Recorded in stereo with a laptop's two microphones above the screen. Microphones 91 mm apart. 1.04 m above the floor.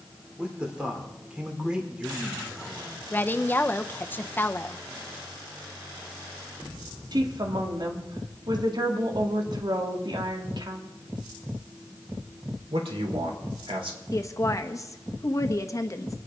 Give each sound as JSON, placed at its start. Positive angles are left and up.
{"t": 0.4, "sound": "a man speaking", "side_deg": -10, "distance_m": 4.0}
{"t": 3.1, "sound": "a woman speaking", "side_deg": 20, "distance_m": 0.8}
{"t": 7.1, "sound": "a woman speaking", "side_deg": -55, "distance_m": 2.0}
{"t": 12.7, "sound": "a man speaking", "side_deg": -85, "distance_m": 3.0}
{"t": 14.1, "sound": "a woman speaking", "side_deg": 35, "distance_m": 1.2}